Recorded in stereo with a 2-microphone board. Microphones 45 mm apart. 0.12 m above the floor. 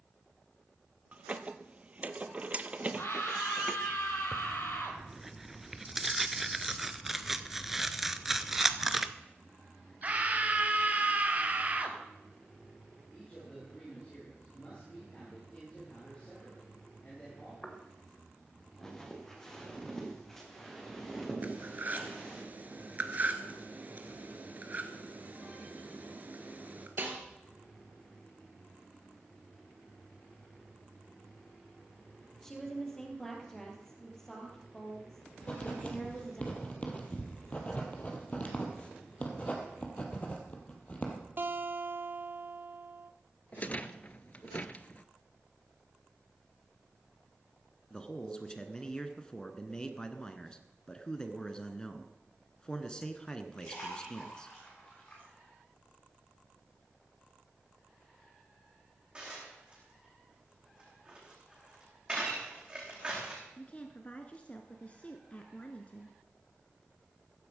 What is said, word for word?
She was in the same black dress with soft folds, and her hair was done. The holes, which had many years before been made by the miners, but who they were is unknown, formed a safe hiding place for their skins. You can't provide yourself with a suit at Wynington.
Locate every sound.
1.1 s a squeak: 35° right (ahead or behind), 0.7 m
3.0 s a scream: 70° left (ahead or behind), 3 m
4.3 s tearing paper: 5° right (ahead or behind), 0.7 m
10.0 s a scream: 35° right (ahead or behind), 2.0 m
13.1 s a man speaking: 30° left (ahead or behind), 6 m
17.6 s footsteps: 15° left (ahead or behind), 3 m; by 22.4 s 5° left (ahead or behind), 6 m
21.4 s cutlery clinking: 40° right (ahead or behind), 1.3 m
27.0 s a snare drum: 50° right (ahead or behind), 2.5 m
32.4 s a woman speaking: 10° left (ahead or behind), 3.5 m
35.4 s writing: 30° left (ahead or behind), 2.5 m
41.4 s a guitar: 55° right (ahead or behind), 0.8 m
43.5 s a rattle: 35° left (ahead or behind), 0.6 m
47.9 s a man speaking: 20° left (ahead or behind), 1.1 m
53.6 s a splash: 30° left (ahead or behind), 5.5 m
59.1 s dishes clattering: 20° right (ahead or behind), 4.5 m
63.6 s a woman speaking: 30° left (ahead or behind), 1.2 m